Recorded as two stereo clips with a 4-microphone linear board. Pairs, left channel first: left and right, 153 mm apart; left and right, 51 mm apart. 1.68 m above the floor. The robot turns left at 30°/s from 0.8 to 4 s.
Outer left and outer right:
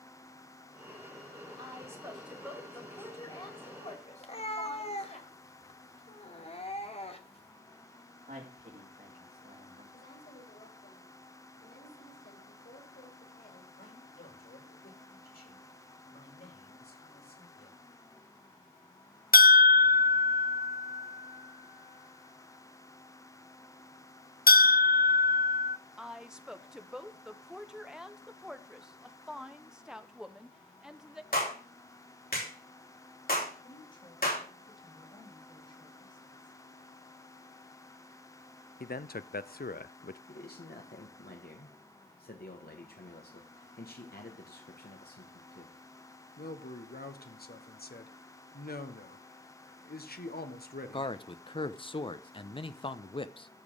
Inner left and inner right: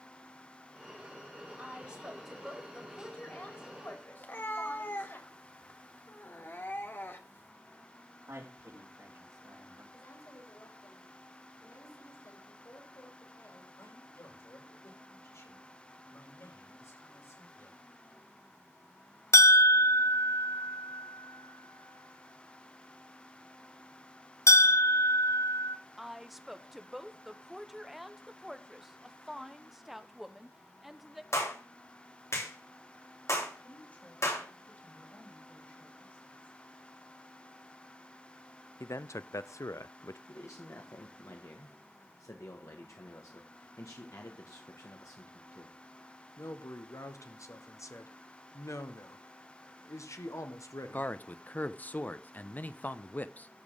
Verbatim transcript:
I spoke to both the porter and the portress. Fine staff. I couldn't understand it. I spoke to both the porter and the portress, a fine, stout woman, and they... He then took Betsura, which is nothing, my dear, said the old lady tremulously, and she added the description of the symptom too. Milbury roused himself and said, No, no. Is she almost ready? Guards with curved swords and many thonged whips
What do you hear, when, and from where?
1.6 s a woman speaking: 155° right, 3.5 m; by 5.2 s 135° left, 3.5 m
4.2 s a cat meowing: 40° left (ahead or behind), 1.3 m
8.3 s a man speaking: 75° right (ahead or behind), 2.5 m
9.9 s a woman speaking: 75° left (ahead or behind), 7 m
13.8 s a man speaking: 80° left, 8 m
19.3 s a bell: 70° left (ahead or behind), 0.6 m
26.0 s a woman speaking: 5° right (ahead or behind), 0.9 m
31.3 s a clap: 70° left (ahead or behind), 3.5 m
33.6 s a woman speaking: 30° left (ahead or behind), 3 m
38.8 s a man speaking: 75° left (ahead or behind), 0.6 m
40.3 s a man speaking: 85° left, 1.7 m
46.4 s a man speaking: 80° left, 1.3 m
50.9 s a man speaking: 35° left (ahead or behind), 0.7 m